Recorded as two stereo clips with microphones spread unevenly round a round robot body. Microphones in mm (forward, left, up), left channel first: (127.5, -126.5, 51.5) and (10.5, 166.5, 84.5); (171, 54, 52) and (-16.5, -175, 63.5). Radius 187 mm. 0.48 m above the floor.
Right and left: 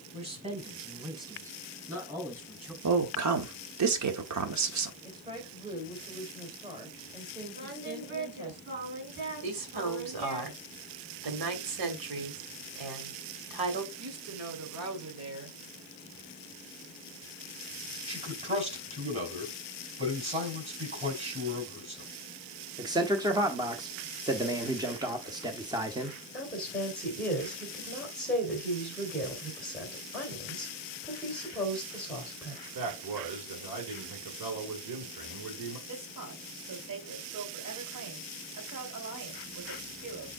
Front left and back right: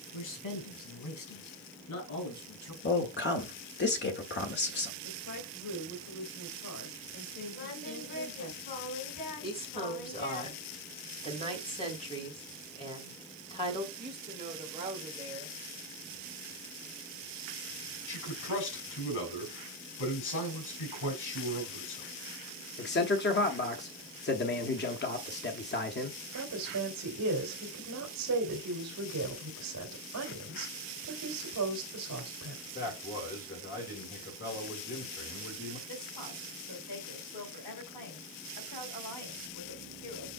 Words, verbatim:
We're spending and wasting, not always for children. Oh, come. This gave a promise of something. The spike grew with the original charge and changed London Bridge is falling down. These poems are The Night Centuries and titled Used to know the rouser there. She could trust to another, but in silence be quite sure of herself. Eccentrics or hotbox, said the man who jumped off to step beside him. How his fancy is, he could not say that he was regaled with the scent of onions, but he supposed the saucepan. Fact was that I didn't think a fellow with Jim's training would be my... This pond, so sacred, will forever claim a proud alliance with its heroes.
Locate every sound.
0.1 s a man speaking: 40° left, 5 m; by 2.7 s 25° left, 5 m
2.8 s a woman speaking: 95° left, 1.4 m
5.0 s a woman speaking: 40° left, 2.5 m
7.5 s singing: 55° left, 3.5 m
9.4 s a woman speaking: 125° left, 2.5 m
14.0 s a woman speaking: 155° left, 1.5 m
18.1 s a man speaking: 40° left, 4.5 m
22.8 s a man speaking: 35° left, 1.0 m
26.3 s a woman speaking: 155° right, 2 m
32.6 s a man speaking: 105° left, 2.5 m
35.9 s a woman speaking: 75° left, 3.5 m